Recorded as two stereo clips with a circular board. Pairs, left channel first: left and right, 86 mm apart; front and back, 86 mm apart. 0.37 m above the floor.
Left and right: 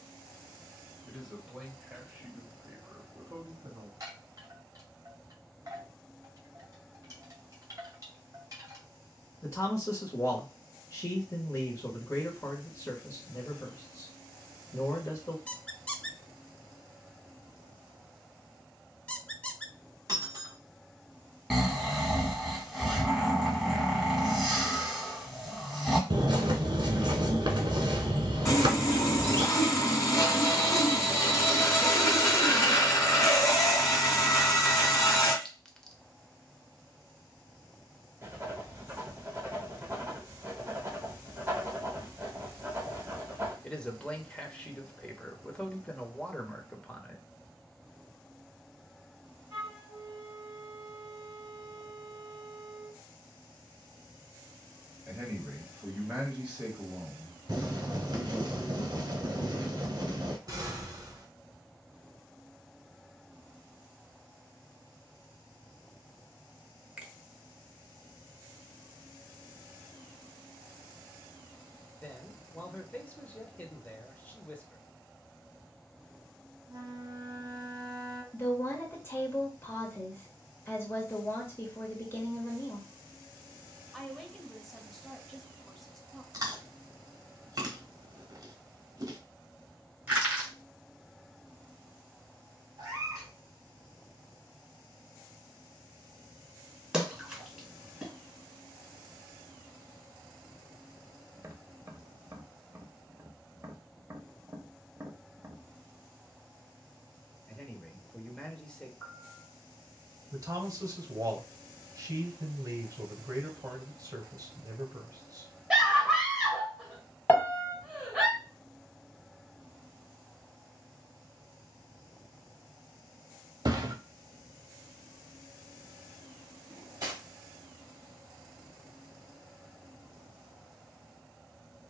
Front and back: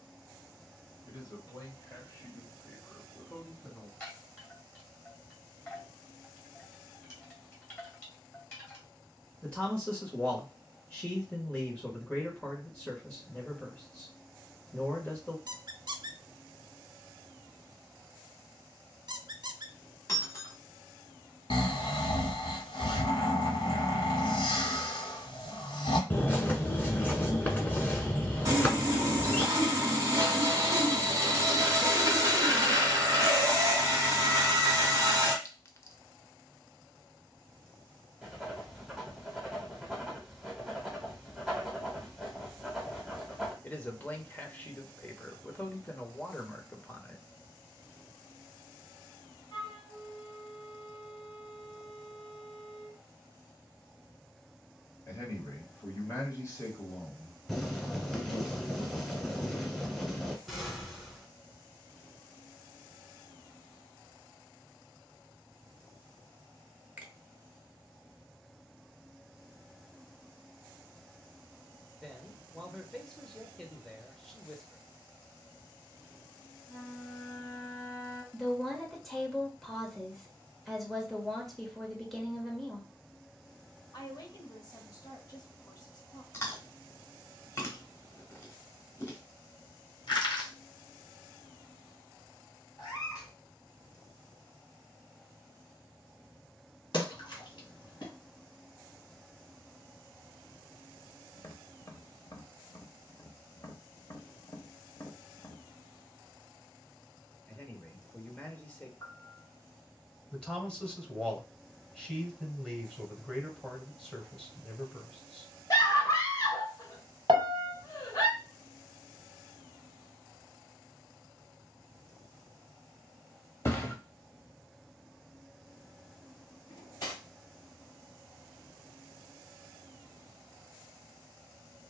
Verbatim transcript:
It is a blank half sheet of paper with open hole. The Thomisus's wallet, sheathed in leaves over the greater part of its surface, never bursts, nor does the It is a blank half sheet of paper without even a watermark upon it. At any rate, for humanity's sake alone, Then, while her face was yet hidden there, she whispered. The one at the table pauses, as was the wont before the beginning of a meal. I awakened with a sudden start just before six o'clock. At any rate, for humanity's sake. The Thomisus's wallet, sheathed in leaves over the greater part of its surface, never bursts.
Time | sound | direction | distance
1.1 | a man speaking | 10° left | 1.7 m
4.0 | a chime | 55° right | 2 m
9.4 | a man speaking | 70° left | 1.0 m
15.5 | a squeak | 165° left | 0.5 m
20.1 | breaking glass | 50° right | 1.6 m
21.5 | snoring | 5° right | 1.2 m
26.1 | a bird | 65° right | 1.0 m
28.4 | sawing | 135° left | 1.4 m
35.5 | a clink | 15° left | 0.5 m
38.2 | writing | 90° right | 1.5 m
43.6 | a man speaking | 35° left | 0.9 m
49.5 | a flute | 35° right | 3 m
55.1 | a man speaking | 25° right | 1.6 m
57.5 | boiling | 85° right | 1.4 m
60.5 | an explosion | 85° right | 1.5 m
67.0 | a finger snap | 145° right | 0.9 m
72.0 | a man speaking | 80° left | 0.9 m
76.7 | a flute | 60° right | 0.9 m
78.3 | a woman speaking | 90° left | 1.4 m
83.9 | a woman speaking | 5° left | 1.2 m
86.3 | chewing | 55° right | 1.0 m
90.1 | crushing | 25° right | 2 m
92.8 | a cat meowing | 45° right | 2.5 m
96.9 | a splash | 10° right | 2 m
101.3 | tapping | 40° right | 0.7 m
107.5 | a man speaking | 30° left | 0.8 m
109.0 | a piano | 35° left | 1.8 m
110.3 | a man speaking | 75° right | 1.3 m
115.7 | a scream | 10° right | 2 m
117.3 | a piano | 155° left | 0.8 m
123.7 | a thud | 60° right | 0.7 m
126.7 | cutlery clinking | 45° right | 3 m